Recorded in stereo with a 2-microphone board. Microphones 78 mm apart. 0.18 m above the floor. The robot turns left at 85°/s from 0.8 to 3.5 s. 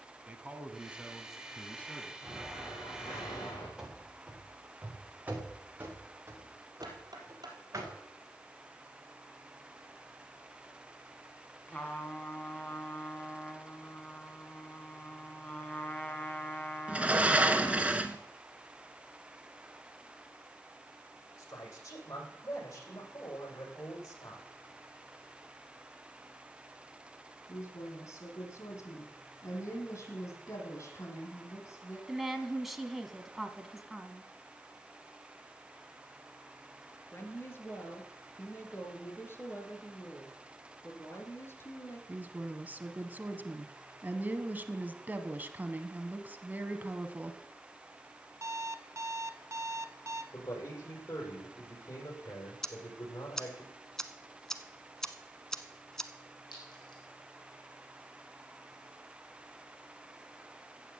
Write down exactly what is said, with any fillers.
they call themselves clean service. Striped Chipmunk vanished in the hole under an old stump. These boys are so good swordsmen, and the Englishman is devilish cunning and looks wicked. The man whom she hated offered his arm. When he is well, he may go whithersoever he will, but while he is too late. These royalists are good swordsmen, and the Englishman is devilish cunning and looks very powerful. But by eighteen thirty, it became apparent that it would not actually...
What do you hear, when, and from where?
0.3 s a man speaking: 135° right, 1.4 m; by 2.1 s 110° left, 1.4 m
2.2 s an explosion: 170° right, 7 m; by 3.7 s 80° left, 7 m
3.8 s running footsteps: 10° right (ahead or behind), 4 m; by 7.8 s 40° right (ahead or behind), 5 m
6.8 s knocking: 60° right (ahead or behind), 3.5 m
11.7 s a trumpet: 20° left (ahead or behind), 1.6 m
16.9 s a sliding door: 20° right (ahead or behind), 0.9 m
21.4 s a man speaking: 50° left (ahead or behind), 7 m
27.5 s a woman speaking: 45° left (ahead or behind), 7 m
32.1 s a woman speaking: centre (ahead or behind), 1.2 m
37.1 s a woman speaking: 35° left (ahead or behind), 3 m
42.1 s a woman speaking: 25° right (ahead or behind), 1.0 m
48.4 s an alarm clock: 40° right (ahead or behind), 1.1 m
50.3 s a man speaking: 50° left (ahead or behind), 7 m
52.6 s ticking: 10° left (ahead or behind), 0.9 m
56.5 s a clink: 75° left (ahead or behind), 6 m